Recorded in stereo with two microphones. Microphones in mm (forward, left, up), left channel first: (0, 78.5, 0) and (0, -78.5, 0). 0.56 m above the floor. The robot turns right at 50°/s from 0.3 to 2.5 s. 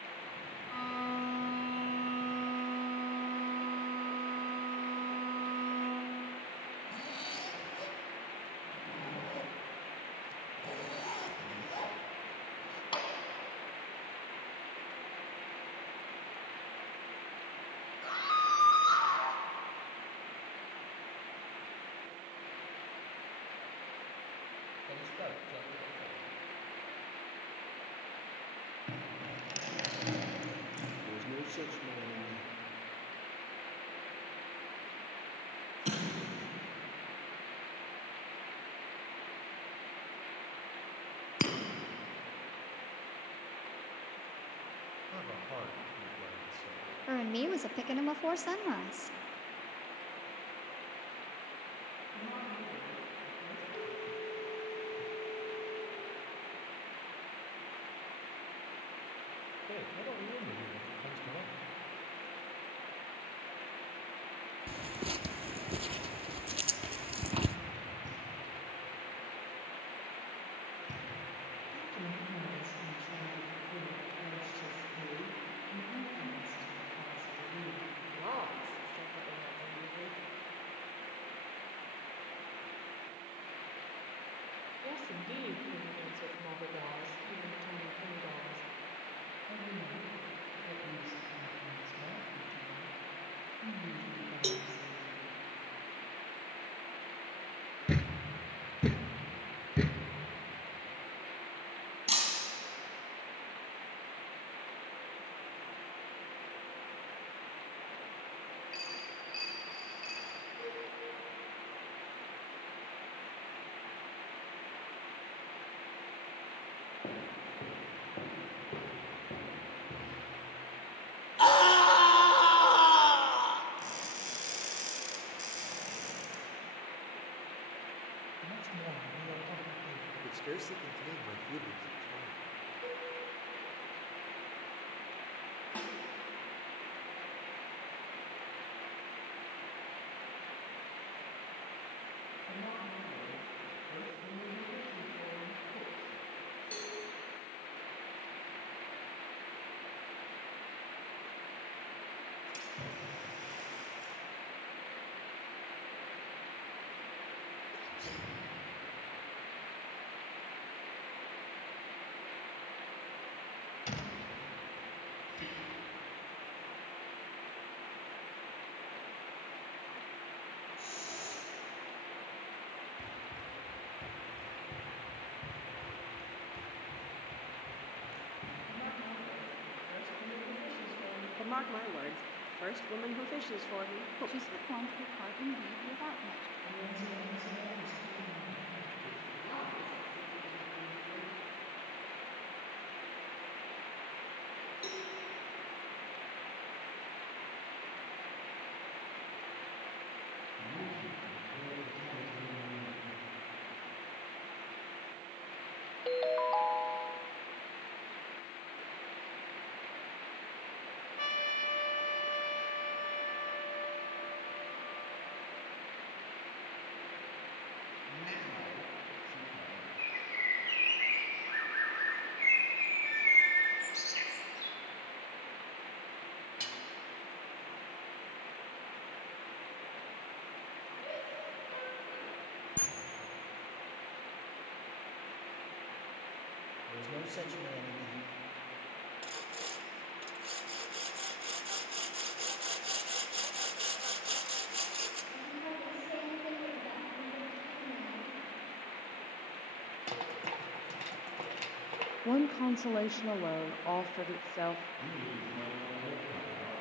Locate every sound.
0.7 s a violin: 165° left, 4 m; by 6.2 s 100° right, 4 m
6.9 s a zipper: 35° left (ahead or behind), 1.8 m
12.9 s a clap: 35° left (ahead or behind), 4 m
18.0 s a scream: 30° left (ahead or behind), 2.5 m
24.9 s a man speaking: 45° right (ahead or behind), 3.5 m
28.9 s dripping: 60° right (ahead or behind), 3 m
31.0 s a man speaking: 40° right (ahead or behind), 1.7 m
35.9 s an explosion: 50° right (ahead or behind), 3.5 m
41.4 s breaking glass: 65° left (ahead or behind), 2.5 m
45.1 s a man speaking: 25° right (ahead or behind), 2 m
47.1 s a woman speaking: centre (ahead or behind), 0.7 m
52.1 s a woman speaking: 50° left (ahead or behind), 3.5 m
53.7 s a phone ringing: 45° left (ahead or behind), 1.4 m
59.7 s a man speaking: 50° left (ahead or behind), 2.0 m
64.7 s tearing paper: 40° right (ahead or behind), 0.6 m
68.0 s knocking: 55° right (ahead or behind), 4.5 m
71.7 s a woman speaking: 35° left (ahead or behind), 8 m
78.1 s a woman speaking: 40° right (ahead or behind), 2 m
84.8 s a woman speaking: 40° right (ahead or behind), 1.9 m
89.5 s a woman speaking: 50° right (ahead or behind), 3.5 m
94.4 s a cowbell: 45° right (ahead or behind), 0.5 m
97.9 s a thud: 5° left (ahead or behind), 1.0 m
102.1 s breaking glass: 45° right (ahead or behind), 3 m
108.7 s a dropped coin: 60° right (ahead or behind), 8.5 m
110.6 s a cowbell: 30° left (ahead or behind), 9 m
117.0 s footsteps: 65° left (ahead or behind), 2.5 m; by 120.4 s 70° left (ahead or behind), 4.5 m
121.4 s a scream: 35° left (ahead or behind), 1.8 m
123.8 s crushing: 60° right (ahead or behind), 3 m
128.4 s a man speaking: 45° right (ahead or behind), 2 m
130.2 s a man speaking: centre (ahead or behind), 1.4 m
132.8 s a cowbell: 55° right (ahead or behind), 8.5 m
135.8 s a snare drum: 10° left (ahead or behind), 3 m
142.5 s a woman speaking: 75° left (ahead or behind), 2.5 m
146.7 s a cowbell: 10° left (ahead or behind), 4 m
152.5 s a splash: 60° right (ahead or behind), 4 m
157.7 s a sneeze: 40° left (ahead or behind), 2.5 m
163.9 s a door slam: 55° left (ahead or behind), 2.0 m
165.3 s whispering: 55° left (ahead or behind), 4 m
170.8 s a hiss: 40° left (ahead or behind), 5.5 m
173.0 s running footsteps: 55° left (ahead or behind), 4.5 m; by 178.6 s 65° left (ahead or behind), 6 m
178.7 s a woman speaking: 70° left (ahead or behind), 3.5 m
181.4 s a woman speaking: centre (ahead or behind), 1.2 m
184.3 s a woman speaking: 10° right (ahead or behind), 0.8 m
186.6 s a woman speaking: 45° right (ahead or behind), 9.5 m
189.3 s a woman speaking: 80° left, 8 m
194.8 s a cowbell: 80° left, 4 m
200.6 s a man speaking: 30° right (ahead or behind), 8 m
206.1 s a ringtone: 5° left (ahead or behind), 0.5 m
211.2 s a trumpet: 55° left (ahead or behind), 1.6 m
218.1 s a man speaking: 60° left (ahead or behind), 3.5 m
220.0 s a bird: 20° left (ahead or behind), 1.4 m
226.6 s dishes clattering: 75° right (ahead or behind), 1.8 m
231.0 s a shout: 35° left (ahead or behind), 7.5 m
232.8 s a camera shutter: 10° left (ahead or behind), 1.4 m
236.9 s a man speaking: centre (ahead or behind), 3 m
239.2 s sawing: 35° right (ahead or behind), 0.9 m
245.3 s a woman speaking: 70° left (ahead or behind), 3.5 m
250.1 s a rattle: 50° right (ahead or behind), 1.3 m
252.2 s a woman speaking: 25° left (ahead or behind), 0.7 m
255.0 s a man speaking: 15° right (ahead or behind), 4.5 m